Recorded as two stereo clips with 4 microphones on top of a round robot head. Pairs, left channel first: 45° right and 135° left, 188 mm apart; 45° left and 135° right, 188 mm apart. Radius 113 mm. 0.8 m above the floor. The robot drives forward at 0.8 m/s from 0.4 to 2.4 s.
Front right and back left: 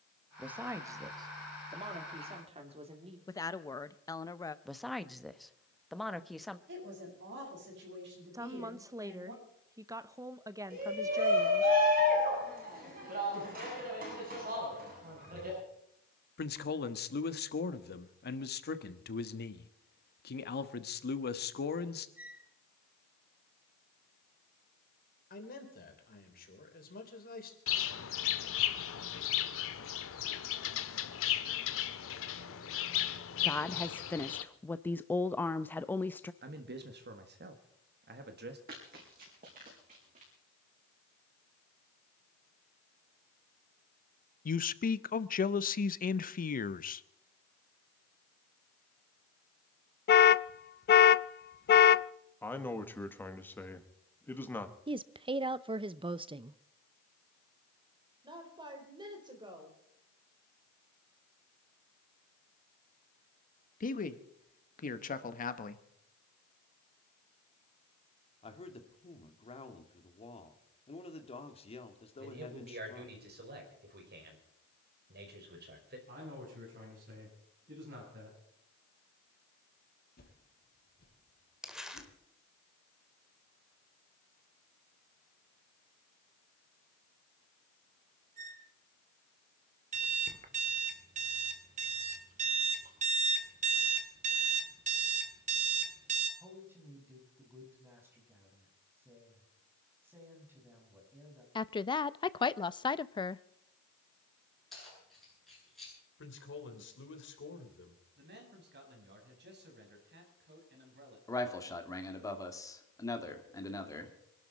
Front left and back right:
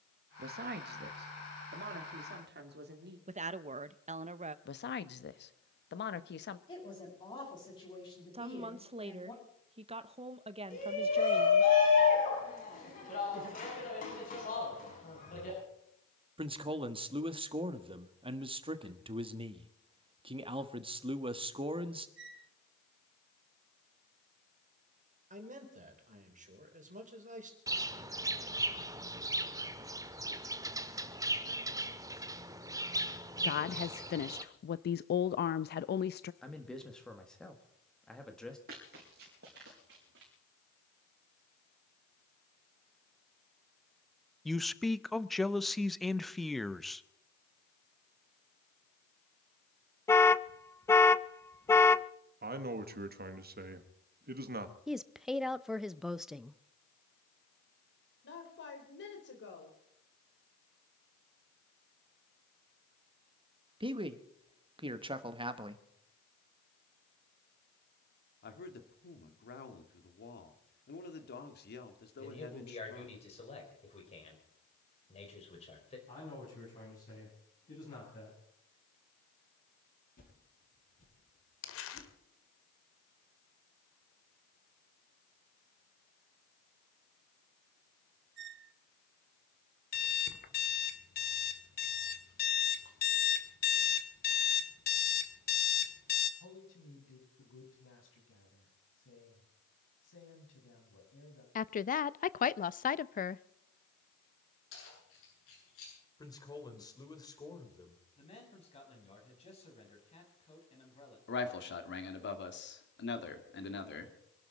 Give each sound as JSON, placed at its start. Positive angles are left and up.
{"t": 0.4, "sound": "a woman speaking", "azimuth_deg": -140, "distance_m": 1.2}
{"t": 3.3, "sound": "a woman speaking", "azimuth_deg": -105, "distance_m": 0.8}
{"t": 4.7, "sound": "a woman speaking", "azimuth_deg": 45, "distance_m": 1.1}
{"t": 6.7, "sound": "a woman speaking", "azimuth_deg": 105, "distance_m": 7.5}
{"t": 8.3, "sound": "a woman speaking", "azimuth_deg": -165, "distance_m": 0.7}
{"t": 10.7, "sound": "a shout", "azimuth_deg": 95, "distance_m": 8.0}
{"t": 16.4, "sound": "a man speaking", "azimuth_deg": -75, "distance_m": 1.3}
{"t": 22.2, "sound": "a squeak", "azimuth_deg": -145, "distance_m": 0.8}
{"t": 25.3, "sound": "a man speaking", "azimuth_deg": -85, "distance_m": 3.5}
{"t": 27.7, "sound": "a bird", "azimuth_deg": -65, "distance_m": 1.0}
{"t": 33.4, "sound": "a woman speaking", "azimuth_deg": 35, "distance_m": 0.5}
{"t": 36.4, "sound": "a man speaking", "azimuth_deg": 130, "distance_m": 1.7}
{"t": 38.7, "sound": "running footsteps", "azimuth_deg": 180, "distance_m": 4.5}
{"t": 44.5, "sound": "a man speaking", "azimuth_deg": -45, "distance_m": 0.8}
{"t": 50.1, "sound": "an alarm", "azimuth_deg": -30, "distance_m": 0.5}
{"t": 52.4, "sound": "a man speaking", "azimuth_deg": -120, "distance_m": 1.7}
{"t": 54.9, "sound": "a woman speaking", "azimuth_deg": 140, "distance_m": 0.6}
{"t": 58.2, "sound": "a woman speaking", "azimuth_deg": 70, "distance_m": 4.0}
{"t": 63.8, "sound": "a man speaking", "azimuth_deg": -80, "distance_m": 1.3}
{"t": 68.4, "sound": "a man speaking", "azimuth_deg": 15, "distance_m": 2.0}
{"t": 72.2, "sound": "a man speaking", "azimuth_deg": 100, "distance_m": 5.0}
{"t": 76.1, "sound": "a man speaking", "azimuth_deg": 95, "distance_m": 6.5}
{"t": 80.2, "sound": "a whoosh", "azimuth_deg": 0, "distance_m": 6.0}
{"t": 81.6, "sound": "crumpling", "azimuth_deg": 50, "distance_m": 1.7}
{"t": 88.4, "sound": "a squeak", "azimuth_deg": -170, "distance_m": 1.0}
{"t": 89.9, "sound": "an alarm clock", "azimuth_deg": 85, "distance_m": 1.8}
{"t": 96.4, "sound": "a man speaking", "azimuth_deg": 55, "distance_m": 6.0}
{"t": 101.5, "sound": "a woman speaking", "azimuth_deg": 15, "distance_m": 0.6}
{"t": 104.7, "sound": "keys jangling", "azimuth_deg": 45, "distance_m": 10.0}
{"t": 106.2, "sound": "a man speaking", "azimuth_deg": -25, "distance_m": 3.0}
{"t": 108.2, "sound": "a man speaking", "azimuth_deg": 105, "distance_m": 5.5}
{"t": 111.3, "sound": "a man speaking", "azimuth_deg": 30, "distance_m": 2.5}